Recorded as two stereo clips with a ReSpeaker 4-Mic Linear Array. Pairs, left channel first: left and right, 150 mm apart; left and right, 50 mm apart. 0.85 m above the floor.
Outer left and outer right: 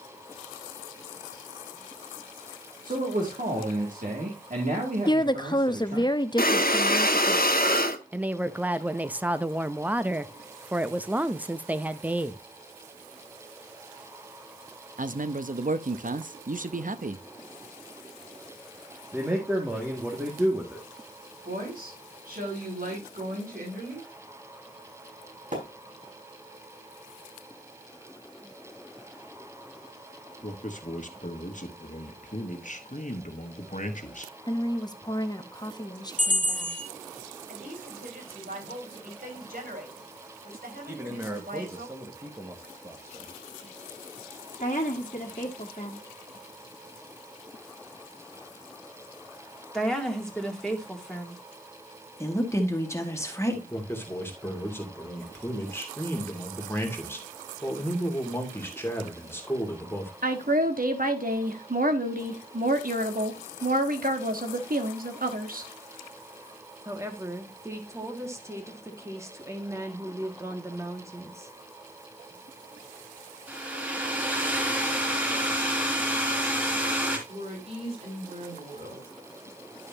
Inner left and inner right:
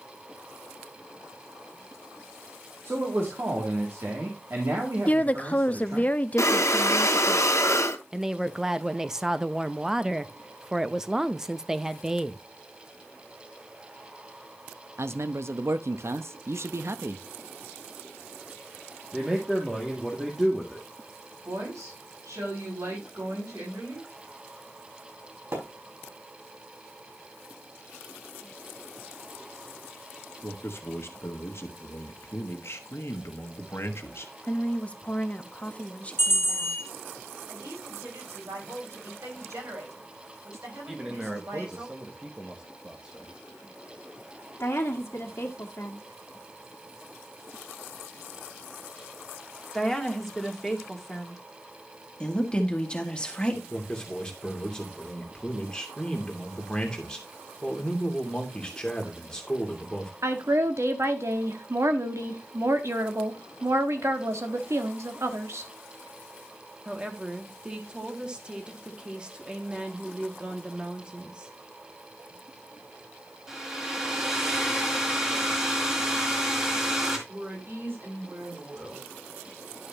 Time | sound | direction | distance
2.9 | a man speaking | 60° right (ahead or behind) | 2 m
5.1 | a woman speaking | 30° left (ahead or behind) | 0.6 m
6.4 | breathing | 80° left | 0.9 m
8.1 | a woman speaking | 10° right (ahead or behind) | 0.5 m
15.0 | a man speaking | 60° right (ahead or behind) | 0.6 m
19.1 | a man speaking | 15° right (ahead or behind) | 1.9 m
21.4 | a woman speaking | 80° right | 5.5 m
25.5 | a splash | 60° right (ahead or behind) | 5 m
30.4 | a man speaking | 55° left (ahead or behind) | 1.3 m
34.5 | a woman speaking | 25° left (ahead or behind) | 0.9 m
36.2 | a bell | 55° left (ahead or behind) | 1.5 m
37.5 | a woman speaking | 80° right | 4.5 m
40.9 | a man speaking | 15° right (ahead or behind) | 1.5 m
44.6 | a woman speaking | 55° left (ahead or behind) | 1.4 m
49.7 | a woman speaking | 5° left (ahead or behind) | 2 m
52.2 | a woman speaking | 20° left (ahead or behind) | 1.8 m
53.7 | a man speaking | 15° left (ahead or behind) | 2.5 m
60.2 | a woman speaking | 70° right (ahead or behind) | 1.3 m
66.8 | a woman speaking | 20° right (ahead or behind) | 1.8 m
73.5 | a hair dryer | 10° right (ahead or behind) | 3 m
77.3 | a woman speaking | 45° right (ahead or behind) | 5.5 m